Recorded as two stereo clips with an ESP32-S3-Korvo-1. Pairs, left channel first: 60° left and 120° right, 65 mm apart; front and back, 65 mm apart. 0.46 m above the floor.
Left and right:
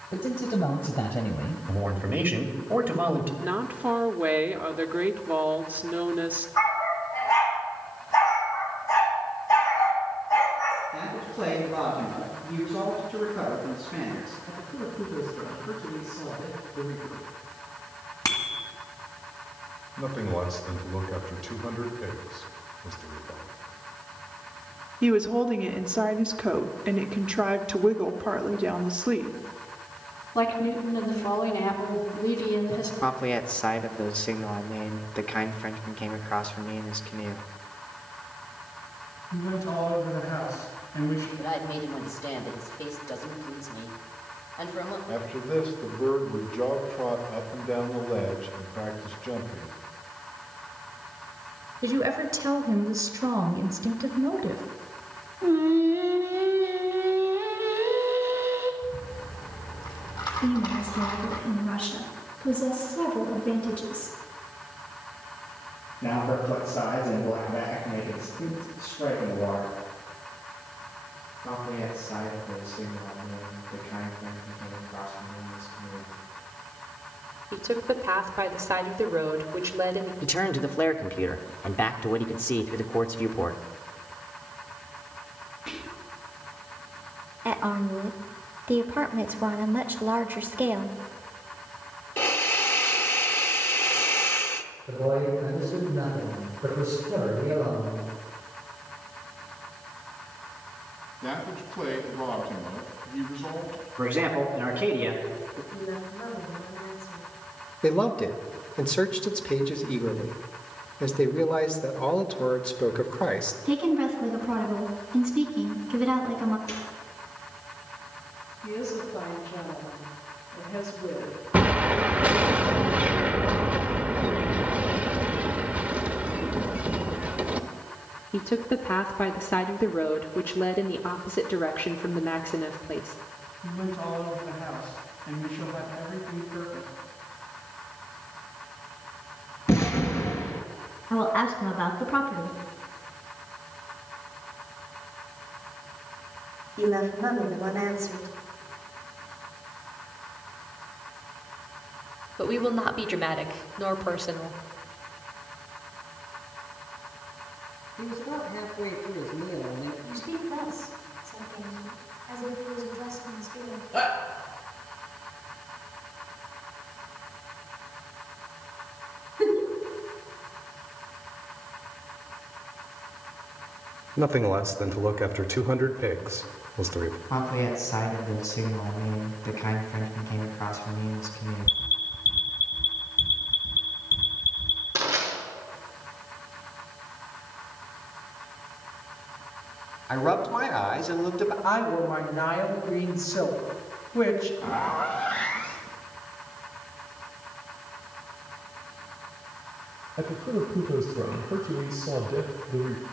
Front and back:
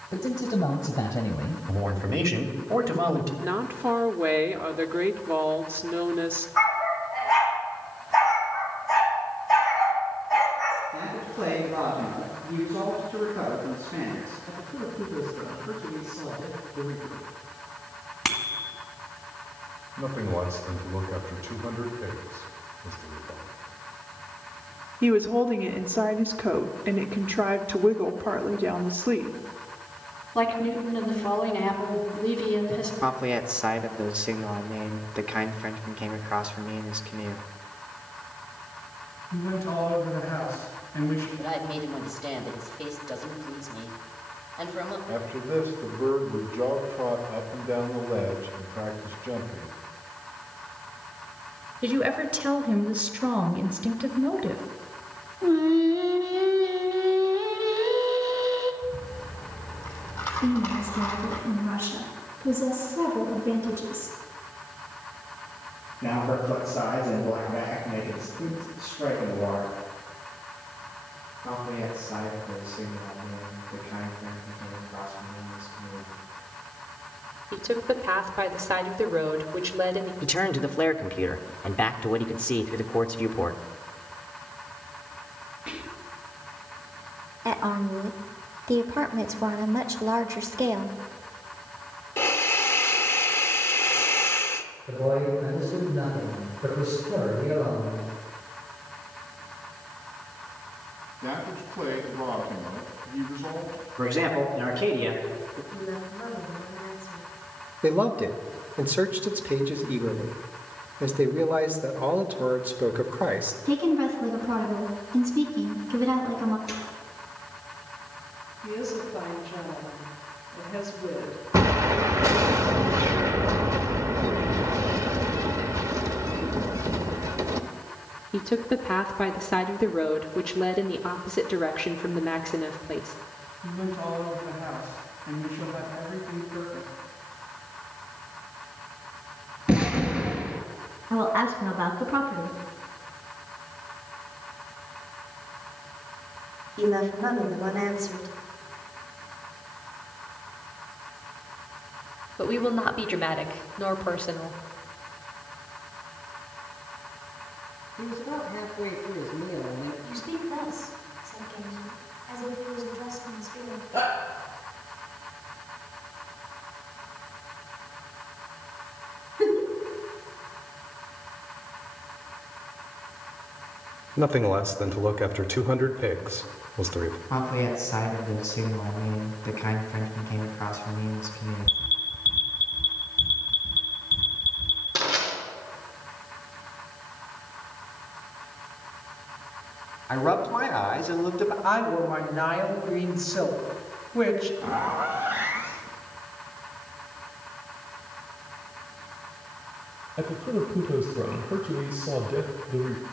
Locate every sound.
0.1 s a man speaking: 30° left, 1.5 m
1.7 s a man speaking: straight behind, 2 m
3.4 s a woman speaking: 160° right, 0.9 m
6.6 s a dog barking: 90° left, 6.5 m
10.9 s a man speaking: 150° left, 5 m
14.5 s a man speaking: 105° left, 4.5 m
18.2 s a bicycle bell: 85° left, 2.5 m
20.0 s a man speaking: 145° left, 1.9 m
25.0 s a woman speaking: straight behind, 1.0 m
30.4 s a woman speaking: 70° left, 3 m
33.0 s a man speaking: 120° left, 0.9 m
39.3 s a man speaking: 55° left, 6.5 m
41.4 s a woman speaking: 95° left, 2.5 m
45.1 s a man speaking: 135° left, 2.5 m
51.8 s a woman speaking: 120° right, 1.8 m
55.4 s singing: 170° right, 1.4 m
58.8 s a rattle: 60° left, 3 m
60.4 s a woman speaking: 130° left, 5.5 m
66.0 s a man speaking: 90° left, 8 m
71.4 s a man speaking: 115° left, 9.5 m
77.5 s a woman speaking: 150° right, 1.3 m
80.2 s a man speaking: 45° left, 0.9 m
85.7 s whispering: 170° left, 0.7 m
87.5 s a woman speaking: 175° right, 1.2 m
92.2 s a hiss: 25° left, 0.7 m
94.9 s a man speaking: 160° right, 6 m
101.2 s a man speaking: 140° left, 3.5 m
104.0 s a man speaking: 175° left, 4 m
105.7 s a woman speaking: 55° left, 6.5 m
107.8 s a man speaking: 130° left, 1.2 m
113.7 s a woman speaking: 160° left, 4 m
116.7 s tearing paper: 90° left, 6 m
118.6 s a woman speaking: 90° left, 9 m
121.5 s an explosion: 175° left, 0.8 m
128.3 s a woman speaking: 65° left, 0.8 m
133.6 s a man speaking: 130° left, 3 m
139.7 s an explosion: 105° left, 1.6 m
141.1 s a woman speaking: 125° left, 3.5 m
146.8 s a woman speaking: 165° right, 3 m
152.4 s a woman speaking: 25° right, 0.9 m
158.0 s a man speaking: 35° left, 4.5 m
160.0 s a woman speaking: 165° right, 4 m
163.9 s a shout: 135° left, 9 m
169.4 s a giggle: straight behind, 3.5 m
174.2 s a man speaking: 145° right, 1.0 m
177.3 s a man speaking: 40° left, 3.5 m
181.7 s an alarm: 35° left, 2 m
184.9 s crushing: 165° right, 5 m
190.1 s a man speaking: 10° left, 1.4 m
191.6 s a woman speaking: 85° left, 2.5 m
194.6 s a zipper: 125° left, 1.6 m
200.2 s a man speaking: 125° right, 2.5 m